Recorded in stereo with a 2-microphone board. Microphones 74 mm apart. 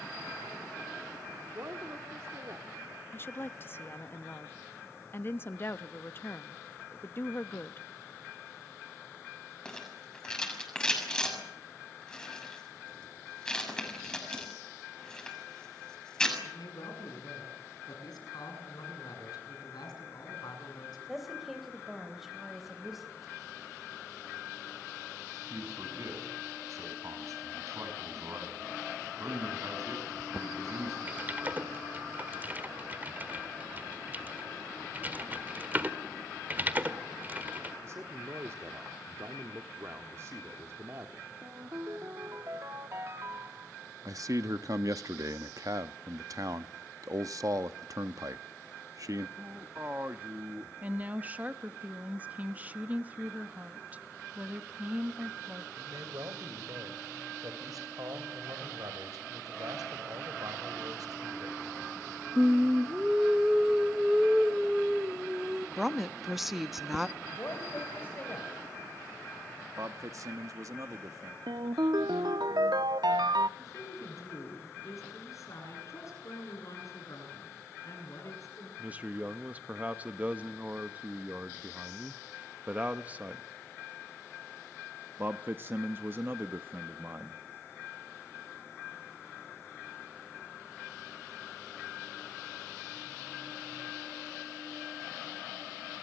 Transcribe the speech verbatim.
Going to look this thing up. I should like to see Emma in love, and in some doubt of a return. It would do her good. That this calm, unloving letters were the last of all the Bible words. Leslie came to the bar with Charles and Lucy. You forget, said Constance, a trifle dryly. Bernard has yet to prove his innocence. A sudden noise went off, and Diamond looked round to see what was the matter. I seed her come yesterday in a cab from the town to Old Saul at the turnpike. She and... Who are you? And now sharper feelings came shooting through her heart, whether pain or pleasure. It may well be, then, that these calm and loving letters were the last of all the Bible words to be written. Brummett proceeds not... Going to look this thing up. Bob Fitzsimmons was another good friend. The thing to do is to decide just when you want to run and what extent. Mister Young was perhaps a dozen or two yards behind me, but out of sight. Bob Fitzsimmons was another good friend of mine.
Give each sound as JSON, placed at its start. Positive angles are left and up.
{"t": 1.4, "sound": "a woman speaking", "side_deg": -50, "distance_m": 1.8}
{"t": 3.1, "sound": "a woman speaking", "side_deg": 30, "distance_m": 0.7}
{"t": 9.7, "sound": "a rattle", "side_deg": 10, "distance_m": 6.5}
{"t": 16.4, "sound": "a man speaking", "side_deg": 65, "distance_m": 7.5}
{"t": 21.1, "sound": "a woman speaking", "side_deg": -5, "distance_m": 3.0}
{"t": 25.5, "sound": "a man speaking", "side_deg": -50, "distance_m": 6.5}
{"t": 31.1, "sound": "typing on a keyboard", "side_deg": -25, "distance_m": 1.6}
{"t": 37.8, "sound": "a man speaking", "side_deg": -40, "distance_m": 1.5}
{"t": 41.4, "sound": "a ringtone", "side_deg": -45, "distance_m": 1.4}
{"t": 44.0, "sound": "a man speaking", "side_deg": -55, "distance_m": 0.8}
{"t": 49.4, "sound": "a man speaking", "side_deg": -30, "distance_m": 1.0}
{"t": 50.8, "sound": "a woman speaking", "side_deg": -20, "distance_m": 1.0}
{"t": 55.8, "sound": "a man speaking", "side_deg": -60, "distance_m": 3.5}
{"t": 62.4, "sound": "singing", "side_deg": -10, "distance_m": 0.9}
{"t": 65.8, "sound": "a woman speaking", "side_deg": 0, "distance_m": 0.8}
{"t": 67.2, "sound": "a woman speaking", "side_deg": 30, "distance_m": 4.0}
{"t": 69.8, "sound": "a man speaking", "side_deg": -50, "distance_m": 1.2}
{"t": 71.5, "sound": "a ringtone", "side_deg": -80, "distance_m": 0.5}
{"t": 73.6, "sound": "a woman speaking", "side_deg": 50, "distance_m": 9.0}
{"t": 78.8, "sound": "a man speaking", "side_deg": -20, "distance_m": 1.0}
{"t": 85.2, "sound": "a man speaking", "side_deg": -30, "distance_m": 0.7}